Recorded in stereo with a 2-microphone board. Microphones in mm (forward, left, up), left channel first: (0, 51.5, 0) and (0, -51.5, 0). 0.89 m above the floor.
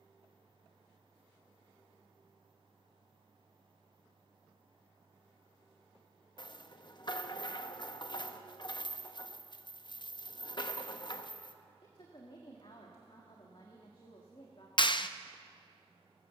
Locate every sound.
6.4 s a rattle: 45° left (ahead or behind), 0.8 m
11.8 s a woman speaking: 55° left (ahead or behind), 1.5 m
14.8 s a clap: 50° left (ahead or behind), 0.5 m